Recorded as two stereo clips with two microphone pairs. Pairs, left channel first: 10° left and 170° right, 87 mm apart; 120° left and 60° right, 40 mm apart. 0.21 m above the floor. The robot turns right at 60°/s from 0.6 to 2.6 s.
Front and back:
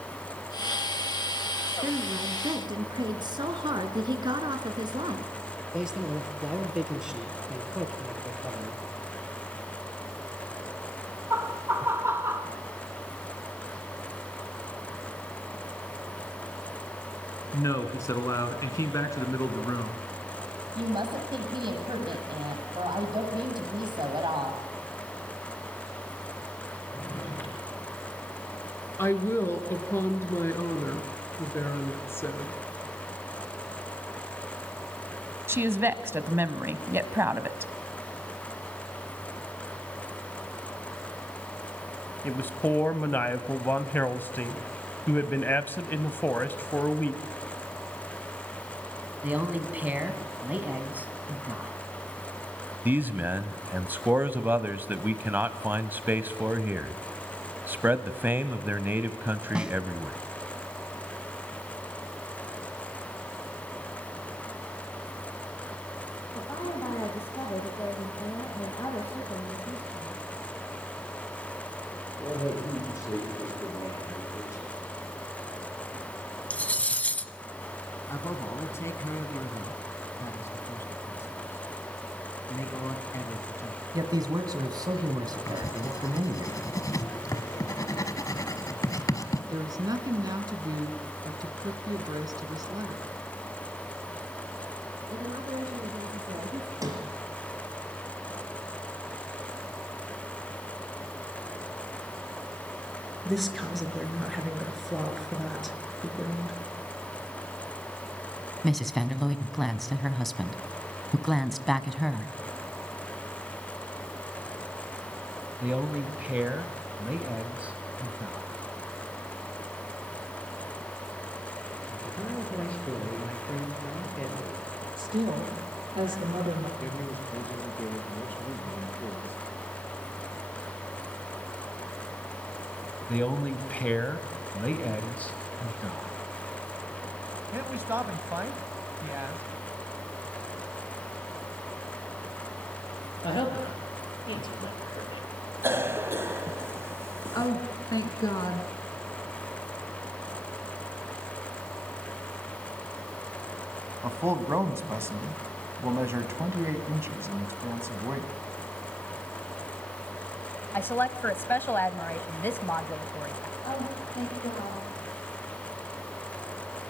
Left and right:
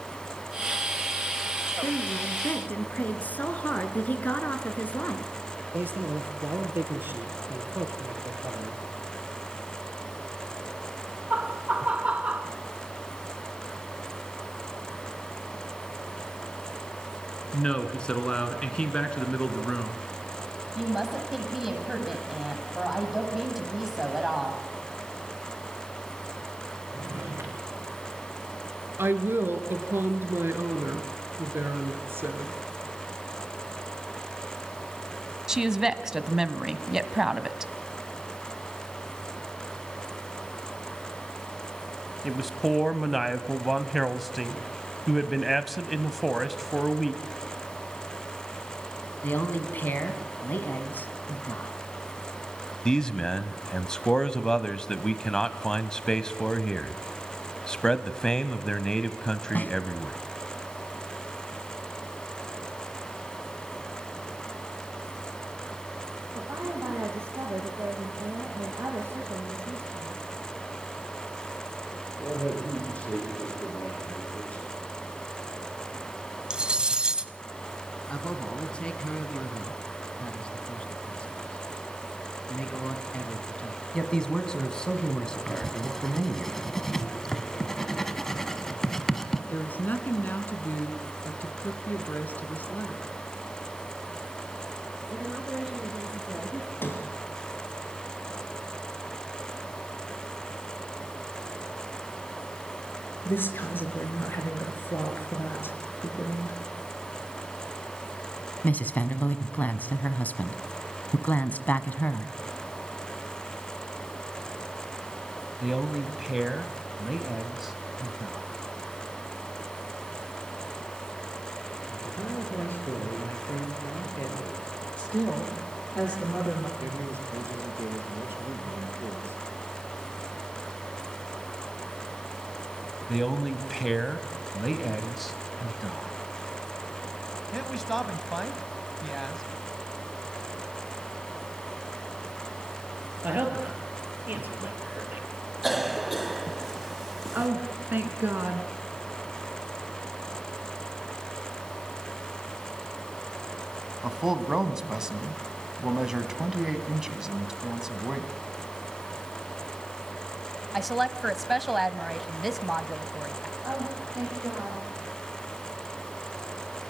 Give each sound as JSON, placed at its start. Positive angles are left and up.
{"t": 1.8, "sound": "a woman speaking", "azimuth_deg": 120, "distance_m": 2.5}
{"t": 5.7, "sound": "a man speaking", "azimuth_deg": -90, "distance_m": 4.0}
{"t": 11.3, "sound": "laughter", "azimuth_deg": -115, "distance_m": 2.0}
{"t": 17.5, "sound": "a man speaking", "azimuth_deg": 60, "distance_m": 2.5}
{"t": 20.8, "sound": "a woman speaking", "azimuth_deg": -140, "distance_m": 7.0}
{"t": 26.9, "sound": "a drawer", "azimuth_deg": -55, "distance_m": 5.0}
{"t": 29.0, "sound": "a woman speaking", "azimuth_deg": -50, "distance_m": 3.0}
{"t": 35.5, "sound": "a woman speaking", "azimuth_deg": -125, "distance_m": 1.4}
{"t": 42.2, "sound": "a man speaking", "azimuth_deg": 35, "distance_m": 1.1}
{"t": 49.2, "sound": "a man speaking", "azimuth_deg": 125, "distance_m": 2.5}
{"t": 52.9, "sound": "a man speaking", "azimuth_deg": 165, "distance_m": 1.0}
{"t": 59.5, "sound": "a snare drum", "azimuth_deg": 115, "distance_m": 1.1}
{"t": 66.3, "sound": "a woman speaking", "azimuth_deg": -40, "distance_m": 6.5}
{"t": 72.2, "sound": "a man speaking", "azimuth_deg": 65, "distance_m": 7.5}
{"t": 76.5, "sound": "cutlery clinking", "azimuth_deg": -40, "distance_m": 0.8}
{"t": 78.1, "sound": "a man speaking", "azimuth_deg": 65, "distance_m": 1.8}
{"t": 83.9, "sound": "a man speaking", "azimuth_deg": -175, "distance_m": 2.0}
{"t": 85.5, "sound": "writing", "azimuth_deg": 45, "distance_m": 1.4}
{"t": 89.5, "sound": "a woman speaking", "azimuth_deg": 160, "distance_m": 2.5}
{"t": 95.1, "sound": "a woman speaking", "azimuth_deg": -135, "distance_m": 3.0}
{"t": 96.8, "sound": "a sliding door", "azimuth_deg": 145, "distance_m": 3.5}
{"t": 103.2, "sound": "a woman speaking", "azimuth_deg": 100, "distance_m": 4.0}
{"t": 108.6, "sound": "a woman speaking", "azimuth_deg": 100, "distance_m": 1.4}
{"t": 115.6, "sound": "a man speaking", "azimuth_deg": -130, "distance_m": 1.3}
{"t": 121.9, "sound": "a man speaking", "azimuth_deg": 85, "distance_m": 4.5}
{"t": 125.0, "sound": "a woman speaking", "azimuth_deg": -175, "distance_m": 6.5}
{"t": 126.8, "sound": "a man speaking", "azimuth_deg": -60, "distance_m": 5.0}
{"t": 133.1, "sound": "a man speaking", "azimuth_deg": 45, "distance_m": 1.5}
{"t": 137.5, "sound": "a man speaking", "azimuth_deg": -165, "distance_m": 1.5}
{"t": 143.2, "sound": "a woman speaking", "azimuth_deg": -15, "distance_m": 4.5}
{"t": 145.6, "sound": "a cough", "azimuth_deg": -140, "distance_m": 1.4}
{"t": 147.3, "sound": "a woman speaking", "azimuth_deg": -30, "distance_m": 3.0}
{"t": 154.0, "sound": "a man speaking", "azimuth_deg": -125, "distance_m": 2.0}
{"t": 160.7, "sound": "a woman speaking", "azimuth_deg": 35, "distance_m": 1.0}
{"t": 163.6, "sound": "a woman speaking", "azimuth_deg": 5, "distance_m": 10.0}